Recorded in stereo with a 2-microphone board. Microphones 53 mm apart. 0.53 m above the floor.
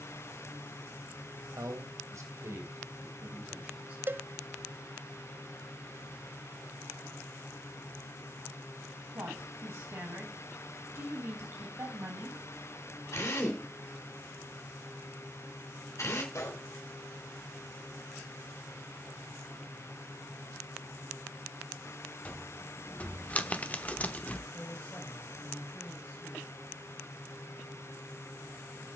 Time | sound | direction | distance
1.5 | a man speaking | 65° right (ahead or behind) | 2.5 m
4.1 | a cowbell | 40° right (ahead or behind) | 0.5 m
9.1 | a woman speaking | 50° right (ahead or behind) | 3.5 m
13.1 | a drill | 60° left (ahead or behind) | 3.5 m
16.3 | a gunshot | 65° left (ahead or behind) | 2.5 m
22.2 | a cupboard door | 30° left (ahead or behind) | 0.9 m
24.5 | a man speaking | 40° left (ahead or behind) | 3.5 m